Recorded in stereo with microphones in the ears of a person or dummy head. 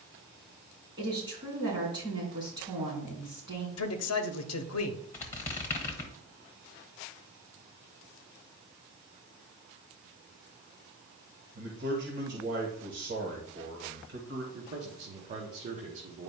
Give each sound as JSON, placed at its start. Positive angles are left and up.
{"t": 1.0, "sound": "a woman speaking", "side_deg": -25, "distance_m": 3.0}
{"t": 3.8, "sound": "a man speaking", "side_deg": 75, "distance_m": 0.7}
{"t": 5.1, "sound": "a squeak", "side_deg": 15, "distance_m": 1.2}
{"t": 11.6, "sound": "a man speaking", "side_deg": -60, "distance_m": 1.5}
{"t": 14.5, "sound": "a man speaking", "side_deg": -40, "distance_m": 1.1}